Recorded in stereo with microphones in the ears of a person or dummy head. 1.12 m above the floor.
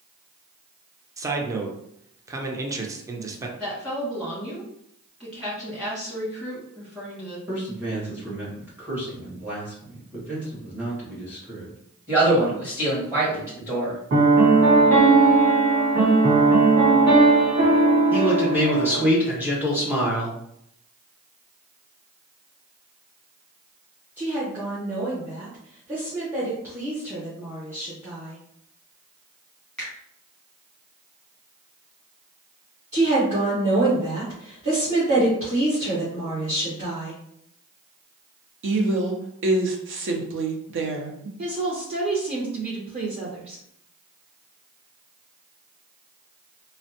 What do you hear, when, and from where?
1.2 s a man speaking: 15° right (ahead or behind), 0.5 m
3.6 s a woman speaking: 5° left (ahead or behind), 2.0 m
7.5 s a man speaking: 10° right (ahead or behind), 1.5 m
12.1 s a man speaking: 10° right (ahead or behind), 2.0 m
14.1 s a piano: 50° right (ahead or behind), 1.6 m
18.1 s a man speaking: 5° right (ahead or behind), 0.7 m
24.2 s a woman speaking: 5° right (ahead or behind), 0.8 m
29.8 s a finger snap: 5° left (ahead or behind), 1.6 m
32.9 s a woman speaking: 30° right (ahead or behind), 1.7 m
38.6 s a woman speaking: 60° right (ahead or behind), 0.7 m
41.4 s a woman speaking: 35° right (ahead or behind), 0.6 m